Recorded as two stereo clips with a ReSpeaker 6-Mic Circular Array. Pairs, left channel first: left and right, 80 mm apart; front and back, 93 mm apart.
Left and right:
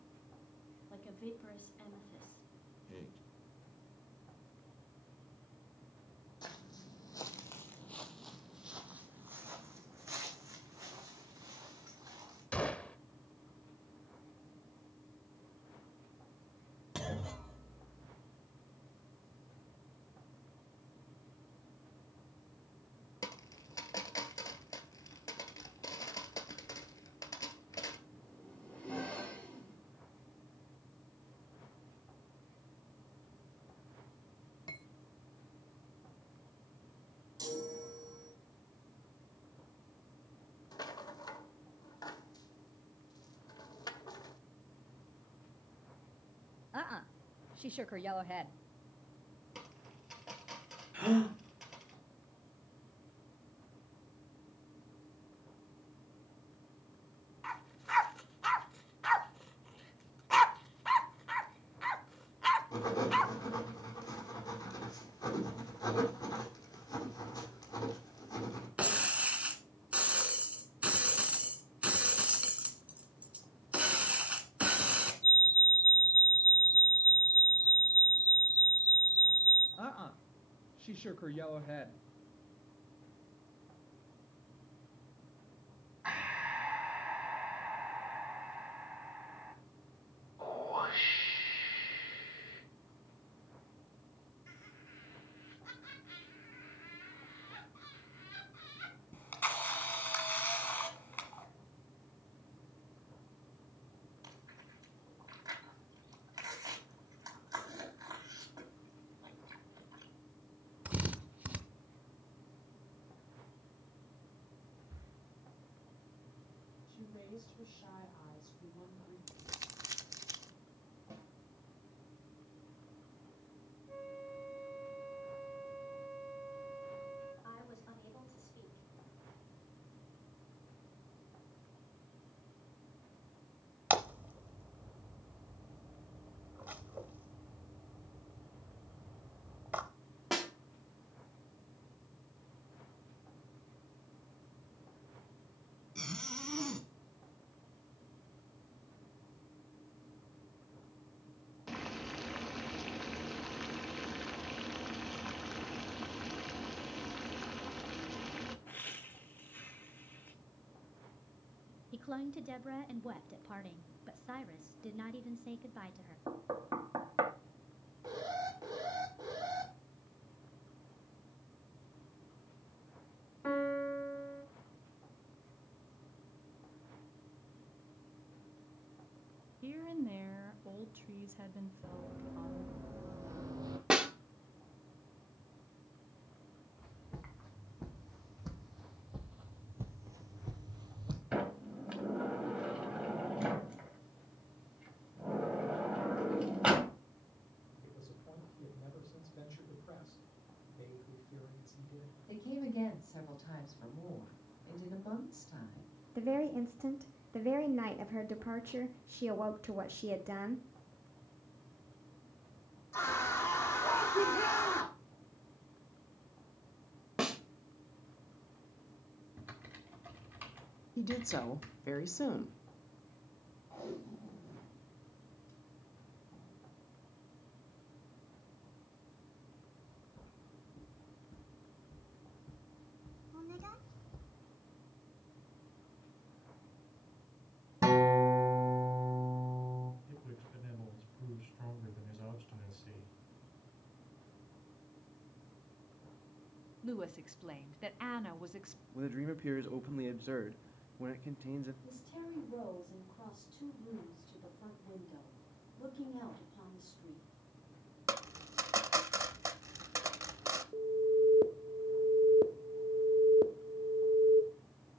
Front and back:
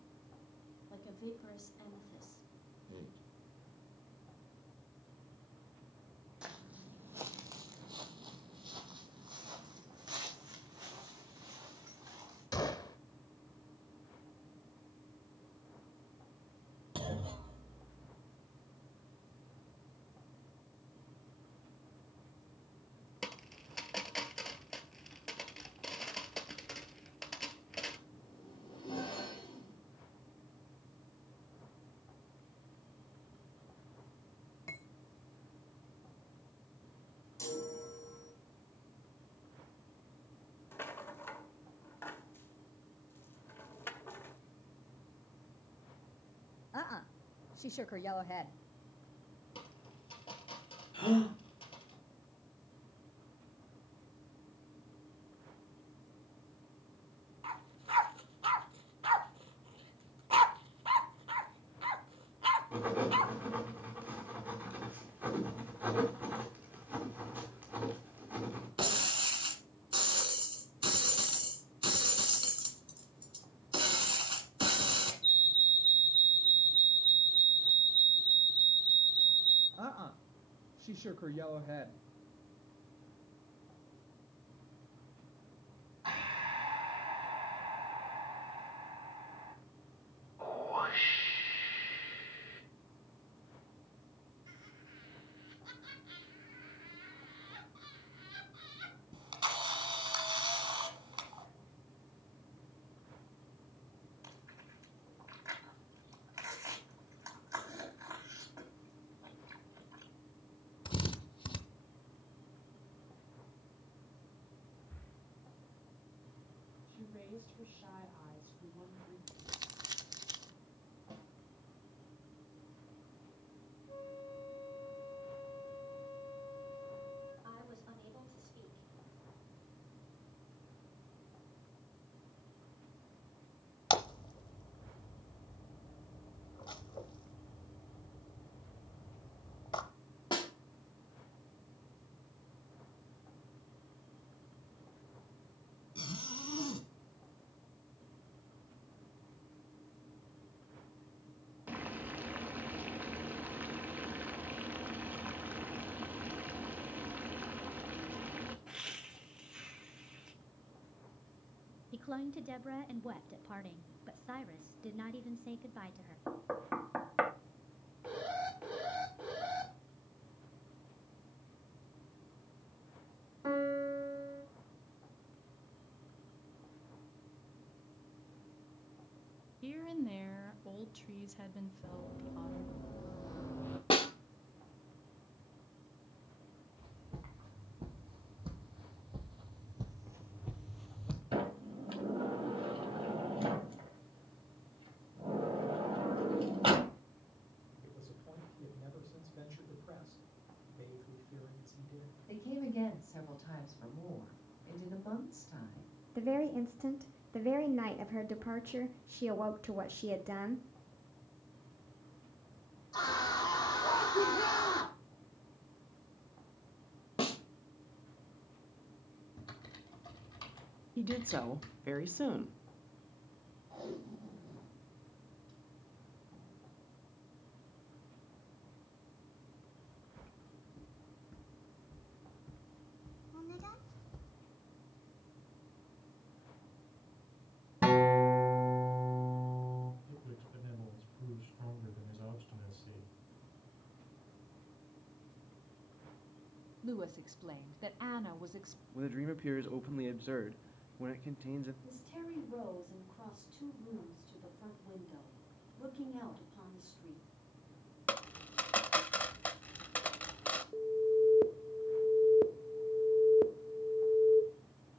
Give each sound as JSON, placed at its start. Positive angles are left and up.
{"t": 0.9, "sound": "a woman speaking", "azimuth_deg": 25, "distance_m": 1.4}
{"t": 2.9, "sound": "a man speaking", "azimuth_deg": 180, "distance_m": 0.9}
{"t": 6.4, "sound": "footsteps", "azimuth_deg": 100, "distance_m": 1.6}
{"t": 12.5, "sound": "a gunshot", "azimuth_deg": 20, "distance_m": 0.5}
{"t": 16.9, "sound": "a clunk", "azimuth_deg": -175, "distance_m": 0.8}
{"t": 23.2, "sound": "a dropped coin", "azimuth_deg": 85, "distance_m": 0.9}
{"t": 28.1, "sound": "a zipper", "azimuth_deg": 15, "distance_m": 3.5}
{"t": 34.7, "sound": "cutlery clinking", "azimuth_deg": 60, "distance_m": 0.6}
{"t": 37.4, "sound": "a chime", "azimuth_deg": -55, "distance_m": 2.5}
{"t": 40.7, "sound": "a rattle", "azimuth_deg": 65, "distance_m": 0.6}
{"t": 46.7, "sound": "a woman speaking", "azimuth_deg": -30, "distance_m": 0.6}
{"t": 49.5, "sound": "a dropped coin", "azimuth_deg": -5, "distance_m": 2.5}
{"t": 50.9, "sound": "a gasp", "azimuth_deg": -20, "distance_m": 3.0}
{"t": 57.4, "sound": "a dog barking", "azimuth_deg": 175, "distance_m": 0.8}
{"t": 62.7, "sound": "writing", "azimuth_deg": 115, "distance_m": 2.5}
{"t": 68.8, "sound": "breaking glass", "azimuth_deg": -165, "distance_m": 1.5}
{"t": 75.2, "sound": "a fire alarm", "azimuth_deg": 150, "distance_m": 5.0}
{"t": 79.8, "sound": "a woman speaking", "azimuth_deg": 155, "distance_m": 0.6}
{"t": 86.0, "sound": "breathing", "azimuth_deg": -165, "distance_m": 1.8}
{"t": 90.4, "sound": "a whoosh", "azimuth_deg": 65, "distance_m": 5.0}
{"t": 94.5, "sound": "laughter", "azimuth_deg": 145, "distance_m": 5.5}
{"t": 99.1, "sound": "a camera shutter", "azimuth_deg": 155, "distance_m": 1.6}
{"t": 104.2, "sound": "chewing", "azimuth_deg": -125, "distance_m": 4.0}
{"t": 110.8, "sound": "a drill", "azimuth_deg": -20, "distance_m": 0.7}
{"t": 114.9, "sound": "breathing", "azimuth_deg": -65, "distance_m": 0.5}
{"t": 116.9, "sound": "a woman speaking", "azimuth_deg": 110, "distance_m": 4.0}
{"t": 119.3, "sound": "crumpling", "azimuth_deg": -135, "distance_m": 0.5}
{"t": 121.1, "sound": "a snare drum", "azimuth_deg": -140, "distance_m": 2.5}
{"t": 123.9, "sound": "a flute", "azimuth_deg": -15, "distance_m": 1.2}
{"t": 127.4, "sound": "a woman speaking", "azimuth_deg": 140, "distance_m": 5.0}
{"t": 133.9, "sound": "a splash", "azimuth_deg": -25, "distance_m": 0.8}
{"t": 140.3, "sound": "a snare drum", "azimuth_deg": -5, "distance_m": 1.8}
{"t": 145.9, "sound": "a zipper", "azimuth_deg": 5, "distance_m": 1.2}
{"t": 151.7, "sound": "boiling", "azimuth_deg": 175, "distance_m": 0.8}
{"t": 158.7, "sound": "laughter", "azimuth_deg": 110, "distance_m": 0.6}
{"t": 161.9, "sound": "a woman speaking", "azimuth_deg": -135, "distance_m": 0.6}
{"t": 166.3, "sound": "knocking", "azimuth_deg": -100, "distance_m": 0.6}
{"t": 168.0, "sound": "an alarm", "azimuth_deg": -110, "distance_m": 3.5}
{"t": 173.4, "sound": "a piano", "azimuth_deg": 150, "distance_m": 1.7}
{"t": 179.6, "sound": "a woman speaking", "azimuth_deg": -95, "distance_m": 0.6}
{"t": 181.8, "sound": "running footsteps", "azimuth_deg": -15, "distance_m": 3.5}
{"t": 183.9, "sound": "a snare drum", "azimuth_deg": -10, "distance_m": 0.9}
{"t": 186.8, "sound": "footsteps", "azimuth_deg": 165, "distance_m": 3.5}
{"t": 191.3, "sound": "a sliding door", "azimuth_deg": -170, "distance_m": 2.5}
{"t": 197.8, "sound": "a man speaking", "azimuth_deg": 125, "distance_m": 5.0}
{"t": 202.3, "sound": "a woman speaking", "azimuth_deg": 55, "distance_m": 4.0}
{"t": 206.2, "sound": "a woman speaking", "azimuth_deg": -130, "distance_m": 0.7}
{"t": 212.9, "sound": "a scream", "azimuth_deg": 35, "distance_m": 1.4}
{"t": 217.2, "sound": "a snare drum", "azimuth_deg": -10, "distance_m": 1.1}
{"t": 219.4, "sound": "typing on a keyboard", "azimuth_deg": -25, "distance_m": 2.5}
{"t": 221.0, "sound": "a woman speaking", "azimuth_deg": 120, "distance_m": 0.7}
{"t": 223.7, "sound": "tape being pulled", "azimuth_deg": 145, "distance_m": 5.5}
{"t": 229.8, "sound": "footsteps", "azimuth_deg": 95, "distance_m": 4.5}
{"t": 233.3, "sound": "a woman speaking", "azimuth_deg": -45, "distance_m": 0.9}
{"t": 237.8, "sound": "a guitar", "azimuth_deg": -115, "distance_m": 1.5}
{"t": 240.1, "sound": "a man speaking", "azimuth_deg": -170, "distance_m": 3.5}
{"t": 246.8, "sound": "a woman speaking", "azimuth_deg": -165, "distance_m": 0.7}
{"t": 248.9, "sound": "a man speaking", "azimuth_deg": -125, "distance_m": 0.6}
{"t": 251.8, "sound": "a woman speaking", "azimuth_deg": 100, "distance_m": 4.5}
{"t": 258.1, "sound": "a dropped coin", "azimuth_deg": -65, "distance_m": 0.5}
{"t": 260.7, "sound": "an alarm", "azimuth_deg": -95, "distance_m": 0.5}